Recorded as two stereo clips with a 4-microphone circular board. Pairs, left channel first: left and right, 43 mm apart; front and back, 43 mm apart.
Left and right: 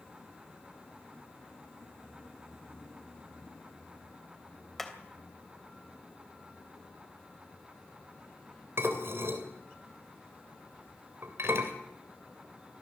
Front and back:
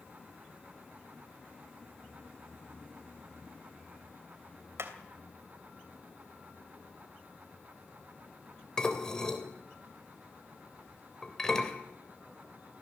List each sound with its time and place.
4.8 s hammering: 170° left, 3 m
8.8 s dishes clattering: 75° right, 3 m